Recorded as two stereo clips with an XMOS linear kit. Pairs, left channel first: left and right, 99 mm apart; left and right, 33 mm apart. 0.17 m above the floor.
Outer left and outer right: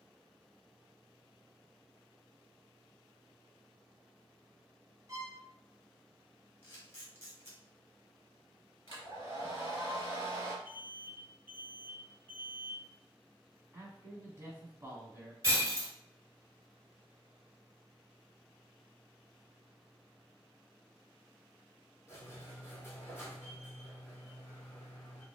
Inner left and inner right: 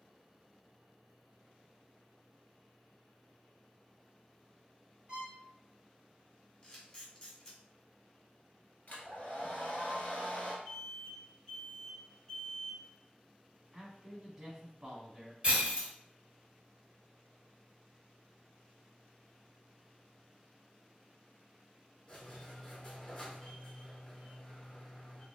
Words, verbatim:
After the death of Balder,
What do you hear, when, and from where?
5.1 s a violin: 35° right (ahead or behind), 0.8 m
6.6 s a camera shutter: 20° left (ahead or behind), 1.5 m
8.9 s a hair dryer: 50° left (ahead or behind), 1.5 m
10.7 s an alarm: 15° left (ahead or behind), 1.1 m
13.7 s a man speaking: 25° right (ahead or behind), 1.1 m
15.4 s breaking glass: 30° right (ahead or behind), 1.1 m
22.1 s a squeak: 25° left (ahead or behind), 1.6 m